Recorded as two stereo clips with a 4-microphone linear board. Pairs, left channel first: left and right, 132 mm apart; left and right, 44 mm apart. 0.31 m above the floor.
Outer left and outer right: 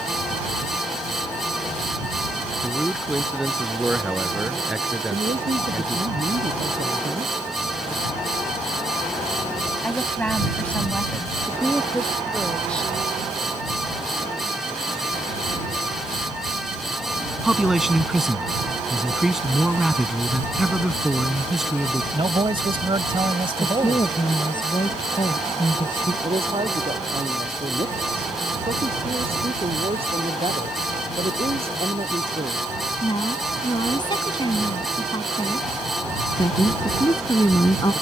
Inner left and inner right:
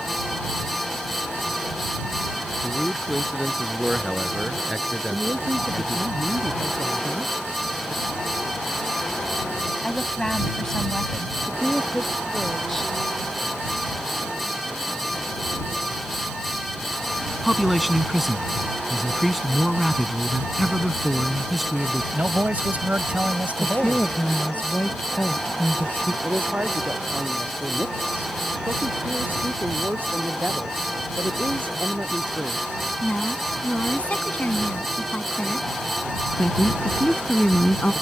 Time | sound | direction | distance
2.6 | a man speaking | 5° right (ahead or behind) | ?
5.1 | a man speaking | 75° right (ahead or behind) | ?
9.8 | a woman speaking | 10° left (ahead or behind) | ?
11.5 | a woman speaking | 10° left (ahead or behind) | ?
17.4 | a man speaking | 5° right (ahead or behind) | ?
22.1 | a man speaking | 40° right (ahead or behind) | ?
23.6 | a woman speaking | 35° left (ahead or behind) | ?
26.2 | a woman speaking | 45° right (ahead or behind) | ?
33.0 | a woman speaking | 35° left (ahead or behind) | ?
36.4 | a woman speaking | 30° left (ahead or behind) | ?